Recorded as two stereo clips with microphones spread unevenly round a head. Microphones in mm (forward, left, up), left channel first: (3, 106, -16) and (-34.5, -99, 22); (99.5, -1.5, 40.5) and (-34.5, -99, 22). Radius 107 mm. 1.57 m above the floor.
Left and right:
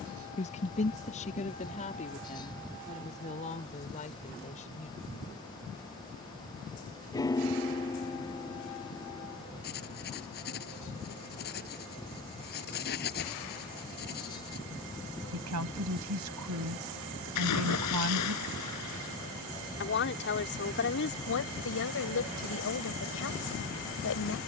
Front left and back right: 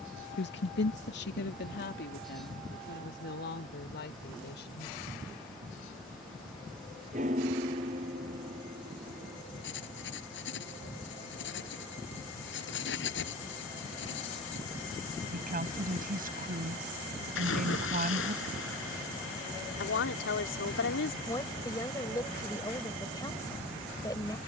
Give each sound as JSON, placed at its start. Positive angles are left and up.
{"t": 0.4, "sound": "a woman speaking", "azimuth_deg": 20}
{"t": 7.1, "sound": "a piano", "azimuth_deg": 155}
{"t": 9.6, "sound": "writing", "azimuth_deg": 30}
{"t": 15.3, "sound": "a woman speaking", "azimuth_deg": -105}
{"t": 17.4, "sound": "a splash", "azimuth_deg": 70}
{"t": 19.8, "sound": "a woman speaking", "azimuth_deg": 35}
{"t": 21.3, "sound": "a woman speaking", "azimuth_deg": 110}